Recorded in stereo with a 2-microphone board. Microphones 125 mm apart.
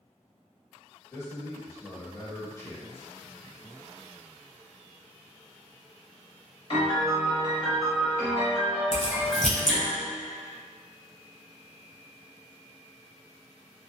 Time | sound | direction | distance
1.1 | a man speaking | 20° left (ahead or behind) | 1.0 m
6.7 | a piano | 45° left (ahead or behind) | 1.1 m
8.9 | a crack | centre (ahead or behind) | 1.6 m